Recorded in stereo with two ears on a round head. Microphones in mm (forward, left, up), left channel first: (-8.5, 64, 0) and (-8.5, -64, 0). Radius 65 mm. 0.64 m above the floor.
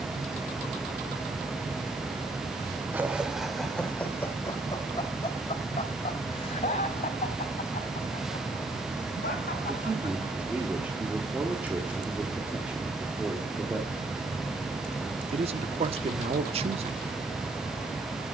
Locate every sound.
2.9 s laughter: 15° right (ahead or behind), 1.7 m; by 10.3 s 60° left (ahead or behind), 5.5 m
9.7 s a man speaking: 10° right (ahead or behind), 1.8 m
15.3 s a man speaking: 45° right (ahead or behind), 1.0 m